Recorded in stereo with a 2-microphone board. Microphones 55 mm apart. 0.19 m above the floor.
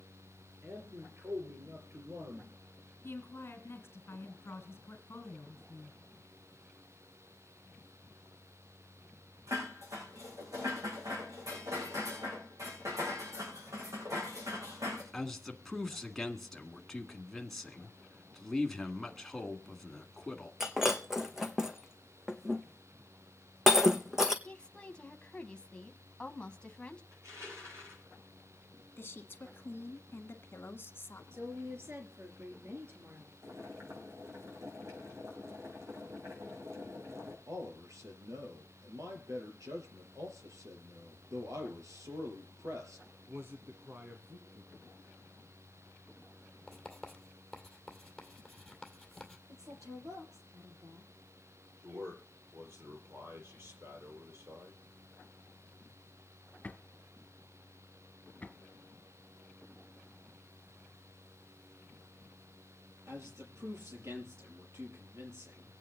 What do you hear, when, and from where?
0.6 s a man speaking: 45° right (ahead or behind), 4.5 m
3.0 s a woman speaking: 45° left (ahead or behind), 2.5 m
9.5 s dishes clattering: 80° right, 9.5 m
15.1 s a man speaking: 5° left (ahead or behind), 1.8 m
20.6 s breaking glass: 10° right (ahead or behind), 1.2 m
24.4 s a woman speaking: 20° left (ahead or behind), 1.0 m
27.1 s crushing: 65° right (ahead or behind), 7 m
29.0 s a woman speaking: 40° left (ahead or behind), 1.5 m
31.3 s a woman speaking: 45° right (ahead or behind), 3 m
33.4 s boiling: 60° right (ahead or behind), 6 m
37.5 s a man speaking: 70° right (ahead or behind), 5 m
43.3 s a man speaking: 45° right (ahead or behind), 1.4 m
46.7 s writing: 5° left (ahead or behind), 2 m
49.5 s a woman speaking: 75° right (ahead or behind), 5 m
51.8 s a man speaking: 50° right (ahead or behind), 4.5 m
56.6 s a drawer: 25° left (ahead or behind), 1.9 m
63.1 s a man speaking: 60° right (ahead or behind), 5.5 m